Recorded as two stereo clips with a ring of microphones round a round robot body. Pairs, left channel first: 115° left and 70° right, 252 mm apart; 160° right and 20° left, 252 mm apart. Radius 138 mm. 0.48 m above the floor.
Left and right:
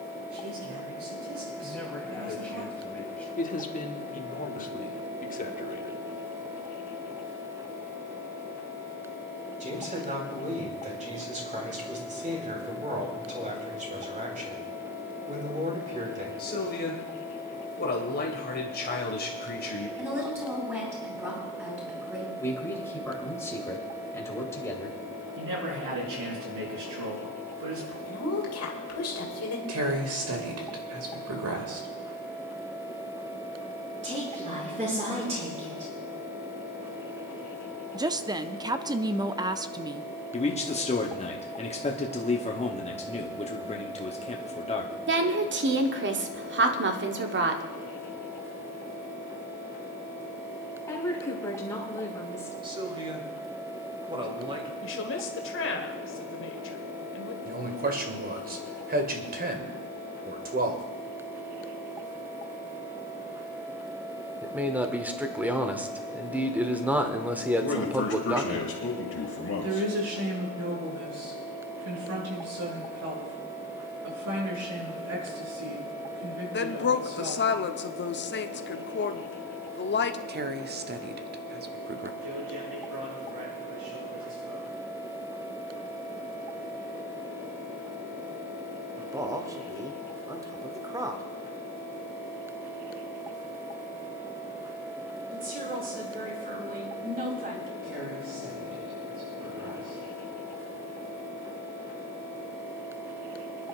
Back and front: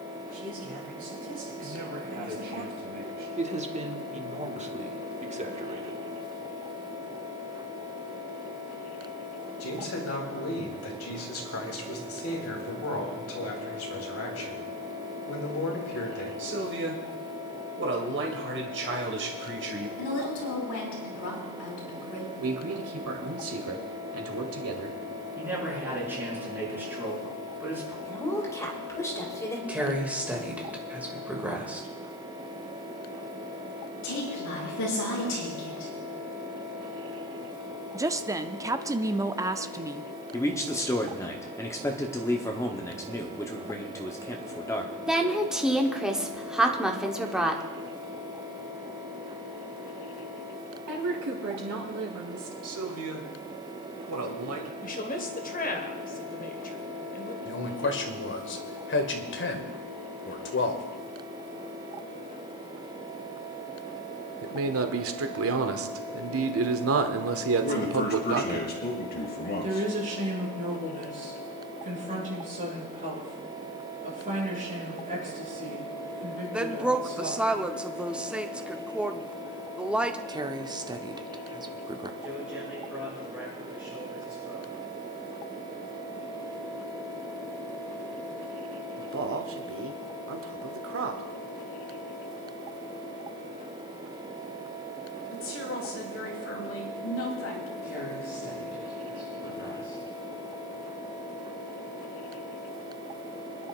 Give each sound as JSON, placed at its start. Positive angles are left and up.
{"t": 0.3, "sound": "a man speaking", "azimuth_deg": -35, "distance_m": 5.5}
{"t": 1.6, "sound": "a man speaking", "azimuth_deg": 30, "distance_m": 3.0}
{"t": 3.4, "sound": "a man speaking", "azimuth_deg": 70, "distance_m": 1.7}
{"t": 9.6, "sound": "a man speaking", "azimuth_deg": -130, "distance_m": 4.0}
{"t": 16.4, "sound": "a man speaking", "azimuth_deg": 65, "distance_m": 2.0}
{"t": 20.0, "sound": "a woman speaking", "azimuth_deg": -145, "distance_m": 7.0}
{"t": 22.4, "sound": "a man speaking", "azimuth_deg": 35, "distance_m": 3.0}
{"t": 25.4, "sound": "a man speaking", "azimuth_deg": -60, "distance_m": 6.0}
{"t": 28.1, "sound": "a woman speaking", "azimuth_deg": 125, "distance_m": 2.5}
{"t": 29.7, "sound": "a woman speaking", "azimuth_deg": -60, "distance_m": 2.5}
{"t": 34.0, "sound": "a woman speaking", "azimuth_deg": -130, "distance_m": 7.0}
{"t": 37.9, "sound": "a woman speaking", "azimuth_deg": -30, "distance_m": 0.7}
{"t": 40.3, "sound": "a man speaking", "azimuth_deg": 135, "distance_m": 1.2}
{"t": 45.1, "sound": "a woman speaking", "azimuth_deg": -65, "distance_m": 1.4}
{"t": 50.9, "sound": "a woman speaking", "azimuth_deg": 35, "distance_m": 4.0}
{"t": 52.6, "sound": "a man speaking", "azimuth_deg": 5, "distance_m": 2.5}
{"t": 54.8, "sound": "a woman speaking", "azimuth_deg": 150, "distance_m": 1.8}
{"t": 57.5, "sound": "a man speaking", "azimuth_deg": -120, "distance_m": 1.8}
{"t": 64.4, "sound": "a man speaking", "azimuth_deg": 15, "distance_m": 1.3}
{"t": 67.6, "sound": "a man speaking", "azimuth_deg": 155, "distance_m": 2.0}
{"t": 69.6, "sound": "a woman speaking", "azimuth_deg": -40, "distance_m": 6.0}
{"t": 76.5, "sound": "a woman speaking", "azimuth_deg": 105, "distance_m": 0.9}
{"t": 80.3, "sound": "a woman speaking", "azimuth_deg": -45, "distance_m": 1.0}
{"t": 82.2, "sound": "a man speaking", "azimuth_deg": -65, "distance_m": 6.5}
{"t": 89.0, "sound": "a man speaking", "azimuth_deg": 5, "distance_m": 1.3}
{"t": 95.3, "sound": "a woman speaking", "azimuth_deg": -125, "distance_m": 4.0}
{"t": 97.8, "sound": "a woman speaking", "azimuth_deg": -105, "distance_m": 6.0}